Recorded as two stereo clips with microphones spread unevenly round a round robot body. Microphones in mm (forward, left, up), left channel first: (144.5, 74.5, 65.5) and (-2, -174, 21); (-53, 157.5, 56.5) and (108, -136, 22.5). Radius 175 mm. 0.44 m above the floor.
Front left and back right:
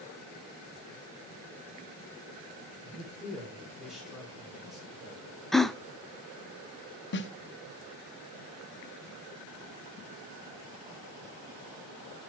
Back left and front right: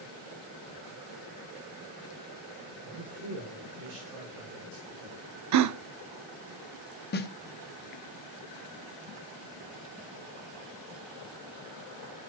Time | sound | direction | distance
2.8 | a man speaking | 30° right | 7 m
5.5 | a gasp | 35° right | 0.6 m
7.1 | a snare drum | 75° left | 1.2 m